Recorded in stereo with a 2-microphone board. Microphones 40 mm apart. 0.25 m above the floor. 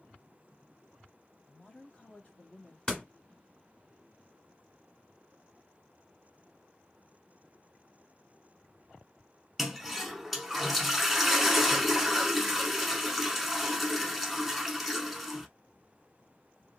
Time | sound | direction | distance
1.5 | a woman speaking | 15° left (ahead or behind) | 1.2 m
2.9 | a door slam | 15° left (ahead or behind) | 1.3 m
9.6 | a toilet flushing | centre (ahead or behind) | 0.7 m